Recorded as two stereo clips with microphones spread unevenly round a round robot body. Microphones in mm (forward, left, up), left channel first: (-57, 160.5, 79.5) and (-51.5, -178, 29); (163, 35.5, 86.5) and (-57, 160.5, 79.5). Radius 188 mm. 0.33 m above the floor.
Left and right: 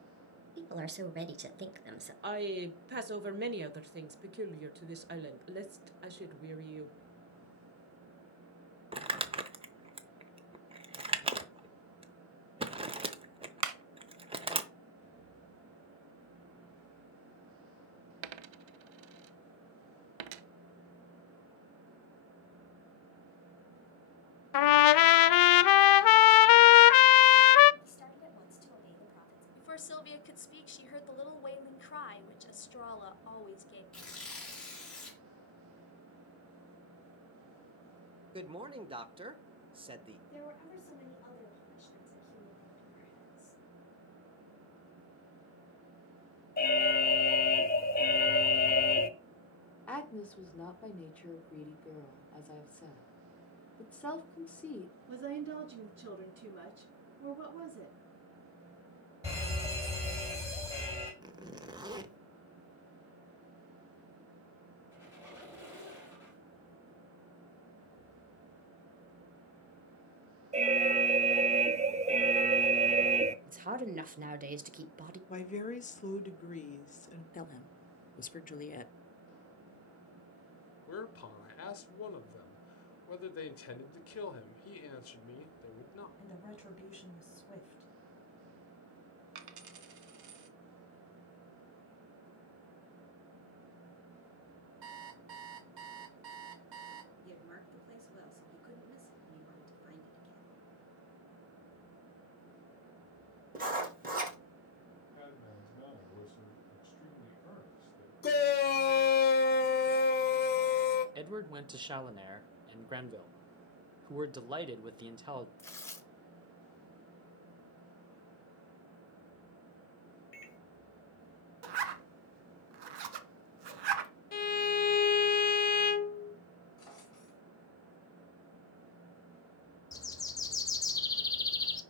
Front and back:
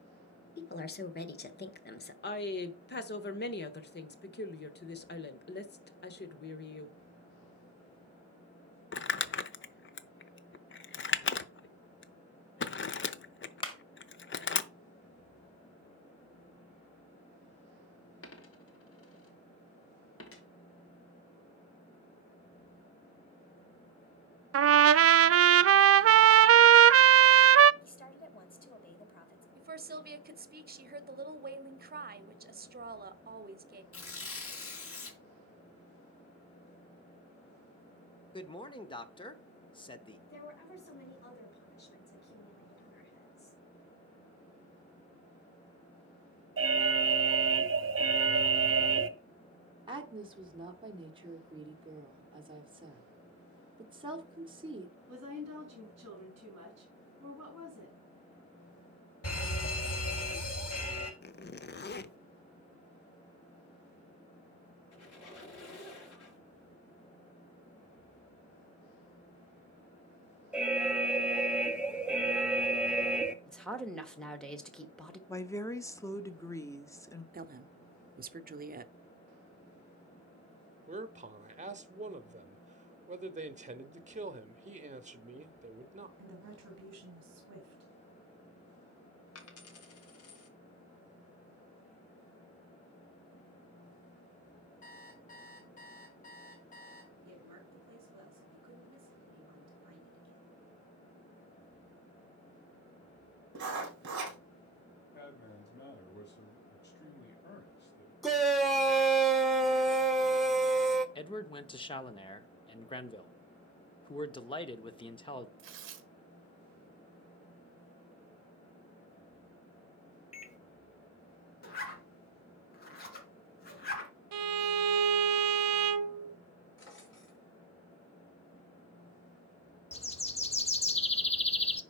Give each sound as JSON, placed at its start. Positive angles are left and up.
{"t": 0.6, "sound": "a woman speaking", "azimuth_deg": -60, "distance_m": 1.3}
{"t": 2.2, "sound": "a woman speaking", "azimuth_deg": -55, "distance_m": 1.4}
{"t": 8.9, "sound": "crumpling", "azimuth_deg": -30, "distance_m": 0.9}
{"t": 13.6, "sound": "a clap", "azimuth_deg": -100, "distance_m": 1.4}
{"t": 18.2, "sound": "a dropped coin", "azimuth_deg": -85, "distance_m": 0.6}
{"t": 24.5, "sound": "a trumpet", "azimuth_deg": 120, "distance_m": 0.5}
{"t": 27.8, "sound": "a woman speaking", "azimuth_deg": 25, "distance_m": 2.5}
{"t": 29.6, "sound": "a woman speaking", "azimuth_deg": 140, "distance_m": 1.3}
{"t": 33.9, "sound": "tearing paper", "azimuth_deg": 0, "distance_m": 2.5}
{"t": 38.3, "sound": "a man speaking", "azimuth_deg": -75, "distance_m": 1.0}
{"t": 40.3, "sound": "a woman speaking", "azimuth_deg": 20, "distance_m": 4.0}
{"t": 46.6, "sound": "an alarm", "azimuth_deg": 155, "distance_m": 1.3}
{"t": 49.9, "sound": "a woman speaking", "azimuth_deg": -170, "distance_m": 1.5}
{"t": 55.1, "sound": "a woman speaking", "azimuth_deg": -140, "distance_m": 5.5}
{"t": 59.2, "sound": "a fire alarm", "azimuth_deg": -15, "distance_m": 5.5}
{"t": 61.2, "sound": "a zipper", "azimuth_deg": -30, "distance_m": 0.9}
{"t": 64.9, "sound": "a squeak", "azimuth_deg": -5, "distance_m": 5.0}
{"t": 70.5, "sound": "an alarm", "azimuth_deg": -130, "distance_m": 0.9}
{"t": 73.5, "sound": "a woman speaking", "azimuth_deg": -120, "distance_m": 1.4}
{"t": 75.3, "sound": "a woman speaking", "azimuth_deg": 35, "distance_m": 1.2}
{"t": 77.3, "sound": "a woman speaking", "azimuth_deg": 155, "distance_m": 0.9}
{"t": 80.9, "sound": "a man speaking", "azimuth_deg": 115, "distance_m": 1.1}
{"t": 86.2, "sound": "a woman speaking", "azimuth_deg": -175, "distance_m": 2.5}
{"t": 89.3, "sound": "a dropped coin", "azimuth_deg": -70, "distance_m": 1.5}
{"t": 94.8, "sound": "an alarm clock", "azimuth_deg": -95, "distance_m": 2.0}
{"t": 97.2, "sound": "a woman speaking", "azimuth_deg": -140, "distance_m": 5.0}
{"t": 103.5, "sound": "writing", "azimuth_deg": -155, "distance_m": 5.0}
{"t": 105.1, "sound": "a man speaking", "azimuth_deg": 10, "distance_m": 2.0}
{"t": 108.2, "sound": "a shout", "azimuth_deg": 65, "distance_m": 1.5}
{"t": 111.2, "sound": "a man speaking", "azimuth_deg": -70, "distance_m": 0.9}
{"t": 115.6, "sound": "tearing paper", "azimuth_deg": 175, "distance_m": 1.5}
{"t": 120.3, "sound": "a microwave", "azimuth_deg": 30, "distance_m": 1.9}
{"t": 121.6, "sound": "a zipper", "azimuth_deg": -90, "distance_m": 1.2}
{"t": 124.3, "sound": "a violin", "azimuth_deg": 160, "distance_m": 0.8}
{"t": 126.8, "sound": "a drawer", "azimuth_deg": 10, "distance_m": 4.5}
{"t": 129.9, "sound": "a bird", "azimuth_deg": 5, "distance_m": 1.0}